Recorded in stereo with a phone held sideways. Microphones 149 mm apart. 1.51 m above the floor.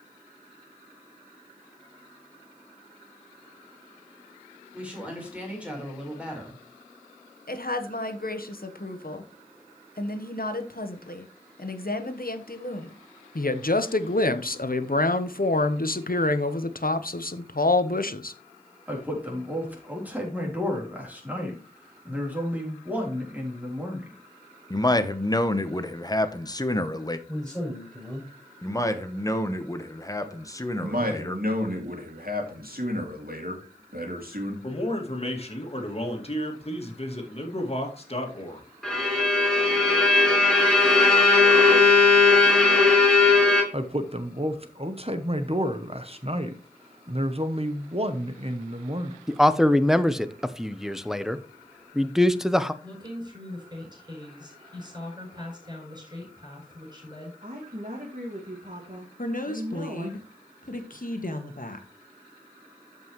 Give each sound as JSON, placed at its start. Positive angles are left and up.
{"t": 4.7, "sound": "a woman speaking", "side_deg": -10, "distance_m": 4.5}
{"t": 7.5, "sound": "a woman speaking", "side_deg": 80, "distance_m": 1.3}
{"t": 13.3, "sound": "a man speaking", "side_deg": 75, "distance_m": 0.9}
{"t": 18.9, "sound": "a man speaking", "side_deg": -10, "distance_m": 3.5}
{"t": 24.7, "sound": "a man speaking", "side_deg": 25, "distance_m": 0.9}
{"t": 27.3, "sound": "a man speaking", "side_deg": 5, "distance_m": 6.5}
{"t": 28.6, "sound": "a man speaking", "side_deg": 20, "distance_m": 1.2}
{"t": 30.8, "sound": "a man speaking", "side_deg": -80, "distance_m": 2.5}
{"t": 34.6, "sound": "a man speaking", "side_deg": 45, "distance_m": 2.0}
{"t": 38.8, "sound": "a violin", "side_deg": 5, "distance_m": 3.0}
{"t": 43.7, "sound": "a man speaking", "side_deg": -40, "distance_m": 0.8}
{"t": 49.3, "sound": "a man speaking", "side_deg": -5, "distance_m": 0.7}
{"t": 52.8, "sound": "a woman speaking", "side_deg": -30, "distance_m": 8.0}
{"t": 57.4, "sound": "a woman speaking", "side_deg": -55, "distance_m": 2.0}
{"t": 59.2, "sound": "a woman speaking", "side_deg": 65, "distance_m": 1.4}